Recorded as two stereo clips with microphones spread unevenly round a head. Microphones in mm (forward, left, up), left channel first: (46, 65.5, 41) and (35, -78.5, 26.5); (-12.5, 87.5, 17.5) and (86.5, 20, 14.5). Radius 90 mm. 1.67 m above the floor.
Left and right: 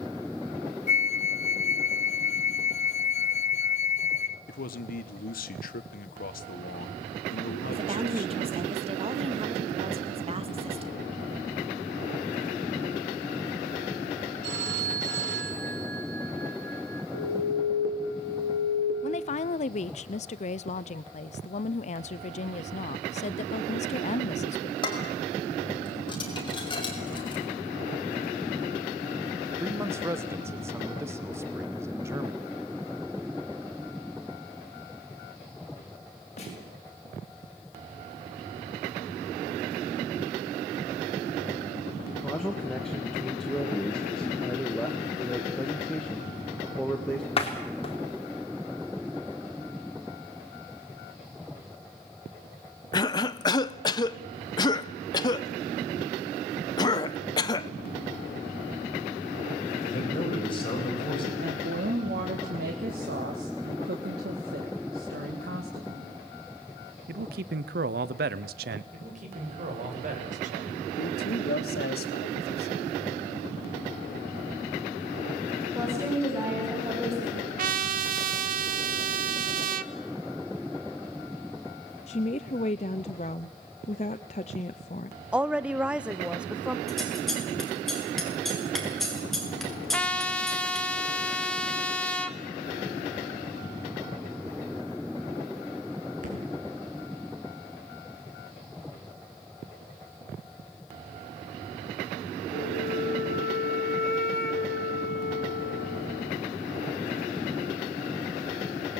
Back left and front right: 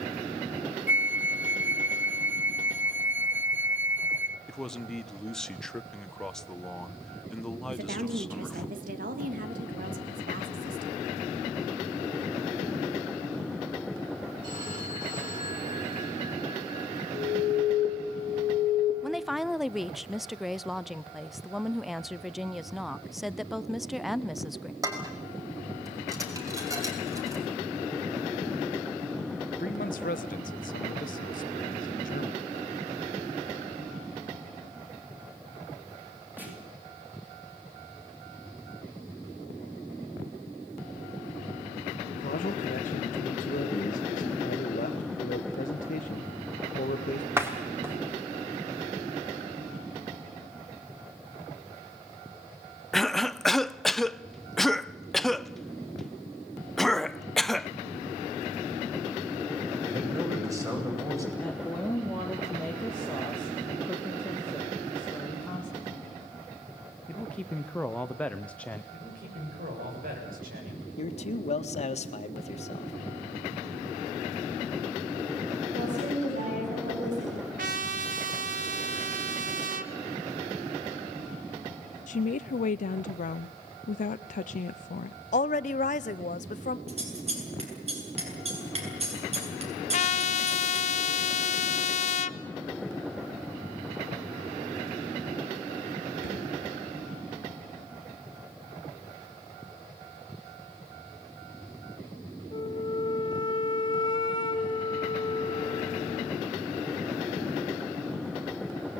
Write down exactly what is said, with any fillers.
It was indeed Lucy tripping across the lawn in the lightest of storms. When they finally reached Mister Gray's lodging place, the woman who answered Virginia's knock said that both Mister and Missus Gray. Three months residence in some medicinal springs in Germany. Causal connection between two organisms is either left without presentation or replacement. Keep him curl all the better, Miss Chen. We'll keep him curl all the better, Miss Chen. You're too well satisfied with yourself. She made her way down to Rome without touching at Florence. Already rising was, but from...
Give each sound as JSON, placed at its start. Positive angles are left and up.
{"t": 0.9, "sound": "a flute", "azimuth_deg": 40, "distance_m": 0.8}
{"t": 4.5, "sound": "a man speaking", "azimuth_deg": 60, "distance_m": 1.3}
{"t": 7.7, "sound": "a woman speaking", "azimuth_deg": -45, "distance_m": 2.0}
{"t": 14.4, "sound": "a phone ringing", "azimuth_deg": -100, "distance_m": 7.0}
{"t": 17.1, "sound": "an alarm", "azimuth_deg": -120, "distance_m": 4.0}
{"t": 19.0, "sound": "a woman speaking", "azimuth_deg": 55, "distance_m": 0.5}
{"t": 24.8, "sound": "dishes clattering", "azimuth_deg": 30, "distance_m": 6.0}
{"t": 29.6, "sound": "a man speaking", "azimuth_deg": -170, "distance_m": 1.1}
{"t": 36.4, "sound": "a snare drum", "azimuth_deg": 40, "distance_m": 8.5}
{"t": 42.1, "sound": "a man speaking", "azimuth_deg": 170, "distance_m": 1.4}
{"t": 47.4, "sound": "a door slam", "azimuth_deg": 35, "distance_m": 4.0}
{"t": 52.9, "sound": "a cough", "azimuth_deg": 65, "distance_m": 0.6}
{"t": 59.8, "sound": "a man speaking", "azimuth_deg": 30, "distance_m": 9.5}
{"t": 61.4, "sound": "a woman speaking", "azimuth_deg": -130, "distance_m": 2.5}
{"t": 67.1, "sound": "a man speaking", "azimuth_deg": -130, "distance_m": 0.7}
{"t": 68.9, "sound": "a man speaking", "azimuth_deg": -60, "distance_m": 8.0}
{"t": 71.0, "sound": "a man speaking", "azimuth_deg": 120, "distance_m": 1.7}
{"t": 75.7, "sound": "a woman speaking", "azimuth_deg": -25, "distance_m": 9.0}
{"t": 77.6, "sound": "a trumpet", "azimuth_deg": -70, "distance_m": 1.4}
{"t": 82.1, "sound": "a woman speaking", "azimuth_deg": 140, "distance_m": 0.6}
{"t": 85.3, "sound": "a woman speaking", "azimuth_deg": 180, "distance_m": 0.7}
{"t": 86.9, "sound": "scissors", "azimuth_deg": -5, "distance_m": 7.5}
{"t": 89.9, "sound": "a trumpet", "azimuth_deg": 165, "distance_m": 0.7}
{"t": 96.2, "sound": "a thud", "azimuth_deg": -60, "distance_m": 6.0}
{"t": 102.5, "sound": "a flute", "azimuth_deg": 105, "distance_m": 2.5}